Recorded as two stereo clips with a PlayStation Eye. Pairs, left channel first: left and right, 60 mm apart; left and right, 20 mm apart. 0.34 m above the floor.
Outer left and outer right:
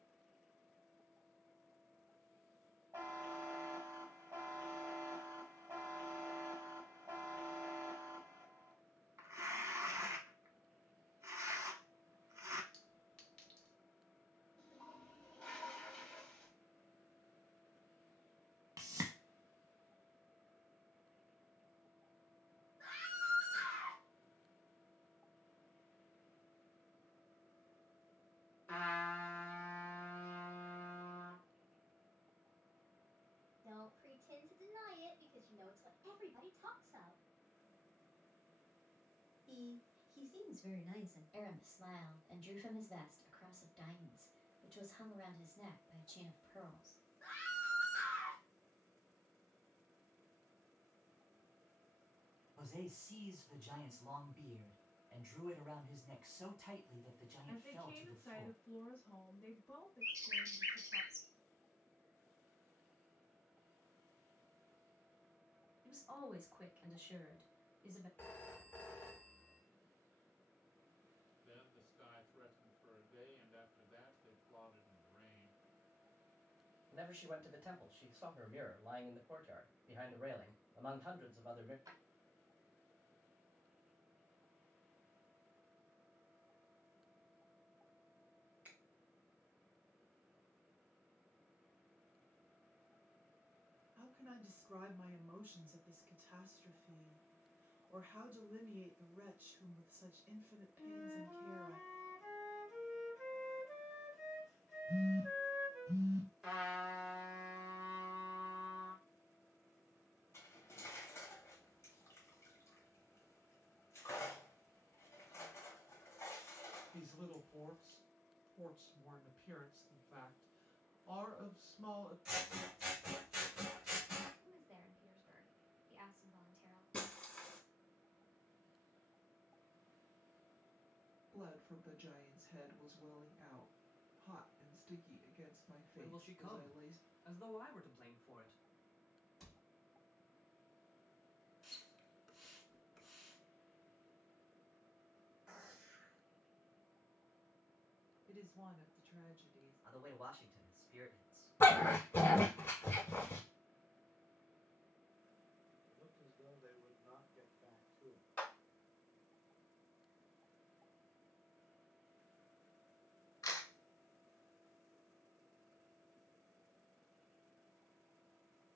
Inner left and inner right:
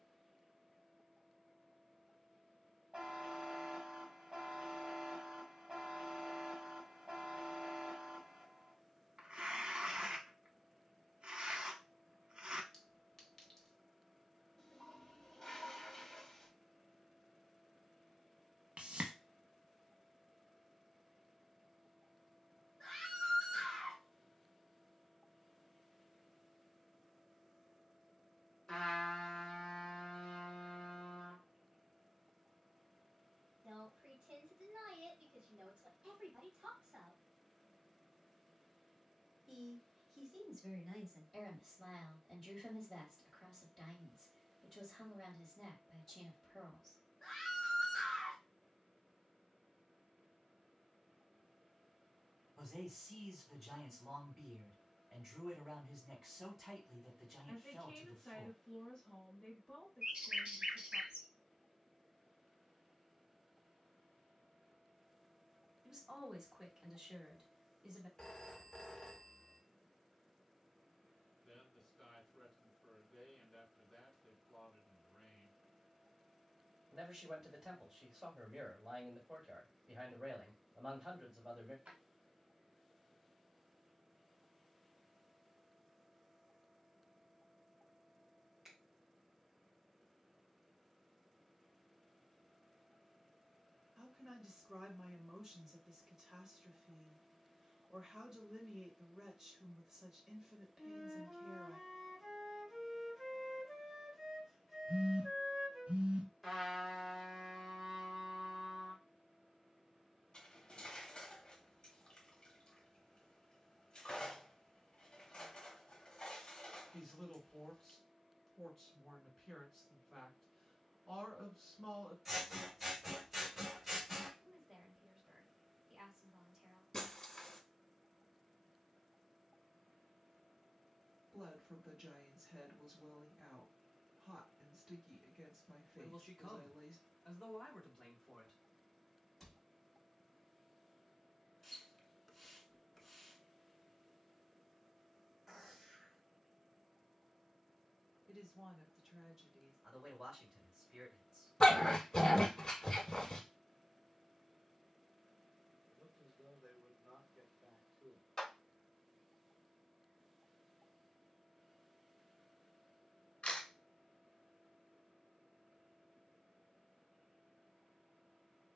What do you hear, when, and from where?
2.9 s a buzzer: 50° right (ahead or behind), 0.8 m
9.2 s tearing paper: 55° right (ahead or behind), 0.6 m
12.7 s a clink: 15° left (ahead or behind), 0.7 m
14.6 s a toilet flushing: 15° left (ahead or behind), 0.7 m
18.8 s a whoosh: 90° right, 0.6 m
22.8 s a scream: 10° left (ahead or behind), 0.8 m
28.7 s a trumpet: 25° left (ahead or behind), 1.4 m
33.6 s a woman speaking: 55° right (ahead or behind), 1.4 m
39.5 s a woman speaking: 10° right (ahead or behind), 1.2 m
41.3 s a woman speaking: centre (ahead or behind), 1.3 m
47.2 s a scream: 15° left (ahead or behind), 0.9 m
52.6 s a man speaking: 10° right (ahead or behind), 1.7 m
57.5 s a woman speaking: 25° left (ahead or behind), 1.1 m
60.0 s a bird: 65° right (ahead or behind), 0.9 m
65.8 s a woman speaking: 20° right (ahead or behind), 1.1 m
68.2 s a phone ringing: 30° left (ahead or behind), 0.7 m
71.4 s a man speaking: 5° left (ahead or behind), 1.5 m
76.9 s a man speaking: 30° right (ahead or behind), 1.6 m
81.8 s a drawer: 80° right, 1.1 m
88.7 s a finger snap: 30° right (ahead or behind), 0.8 m
94.0 s a woman speaking: 30° right (ahead or behind), 1.0 m
100.8 s a flute: centre (ahead or behind), 1.0 m
104.9 s a phone buzzing: 75° right (ahead or behind), 0.7 m
106.4 s a trumpet: 10° right (ahead or behind), 1.4 m
110.3 s cutlery clinking: 50° left (ahead or behind), 0.8 m
116.9 s a man speaking: 10° right (ahead or behind), 1.6 m
122.2 s scissors: 10° right (ahead or behind), 1.5 m
124.4 s a woman speaking: 25° right (ahead or behind), 1.3 m
126.9 s breaking glass: 20° left (ahead or behind), 0.7 m
131.3 s a woman speaking: 25° right (ahead or behind), 1.4 m
136.0 s a man speaking: 20° left (ahead or behind), 0.9 m
139.4 s a cupboard door: centre (ahead or behind), 0.9 m
141.6 s a splash: centre (ahead or behind), 0.6 m
145.5 s a gunshot: 10° right (ahead or behind), 1.4 m
148.2 s a woman speaking: 30° right (ahead or behind), 1.0 m
149.8 s a man speaking: 35° right (ahead or behind), 1.7 m
151.6 s a dog barking: 40° left (ahead or behind), 0.7 m
155.9 s a man speaking: 20° right (ahead or behind), 1.0 m
158.4 s a clap: 20° left (ahead or behind), 1.2 m
163.4 s a camera shutter: 70° left (ahead or behind), 0.9 m